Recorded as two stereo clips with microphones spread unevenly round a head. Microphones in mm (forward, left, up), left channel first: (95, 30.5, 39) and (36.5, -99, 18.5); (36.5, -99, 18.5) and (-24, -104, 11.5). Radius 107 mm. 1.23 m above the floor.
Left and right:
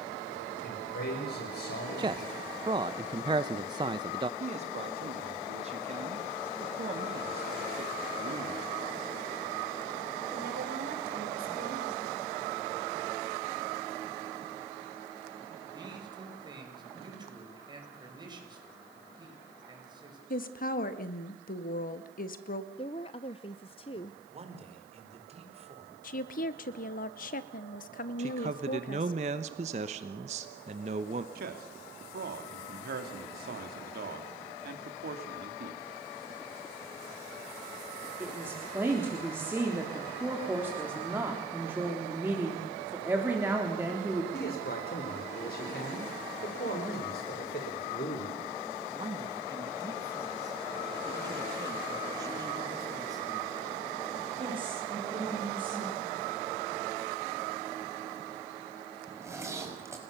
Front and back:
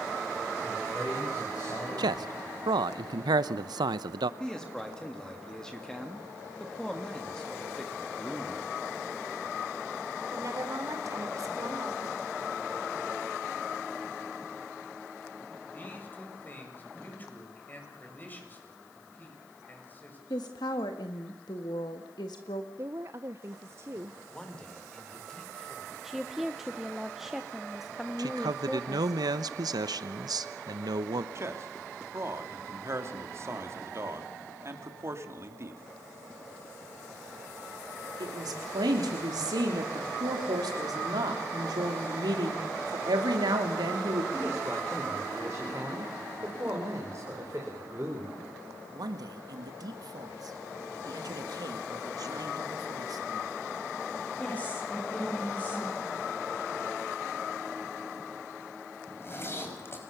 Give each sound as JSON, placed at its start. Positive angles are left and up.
{"t": 0.6, "sound": "a man speaking", "azimuth_deg": 70, "distance_m": 6.0}
{"t": 2.0, "sound": "a man speaking", "azimuth_deg": 175, "distance_m": 0.6}
{"t": 4.4, "sound": "a man speaking", "azimuth_deg": -75, "distance_m": 2.5}
{"t": 10.3, "sound": "a woman speaking", "azimuth_deg": -145, "distance_m": 5.0}
{"t": 15.7, "sound": "a man speaking", "azimuth_deg": -55, "distance_m": 7.5}
{"t": 20.3, "sound": "a woman speaking", "azimuth_deg": 45, "distance_m": 1.7}
{"t": 22.8, "sound": "a woman speaking", "azimuth_deg": 125, "distance_m": 0.6}
{"t": 24.3, "sound": "a man speaking", "azimuth_deg": -70, "distance_m": 5.0}
{"t": 26.0, "sound": "a woman speaking", "azimuth_deg": 100, "distance_m": 1.0}
{"t": 28.2, "sound": "a man speaking", "azimuth_deg": -170, "distance_m": 0.9}
{"t": 31.4, "sound": "a man speaking", "azimuth_deg": -135, "distance_m": 3.0}
{"t": 38.2, "sound": "a woman speaking", "azimuth_deg": 165, "distance_m": 3.5}
{"t": 44.3, "sound": "a man speaking", "azimuth_deg": 110, "distance_m": 4.0}
{"t": 48.9, "sound": "a man speaking", "azimuth_deg": 175, "distance_m": 2.0}
{"t": 54.4, "sound": "a woman speaking", "azimuth_deg": -60, "distance_m": 8.5}
{"t": 59.1, "sound": "a zipper", "azimuth_deg": -45, "distance_m": 5.5}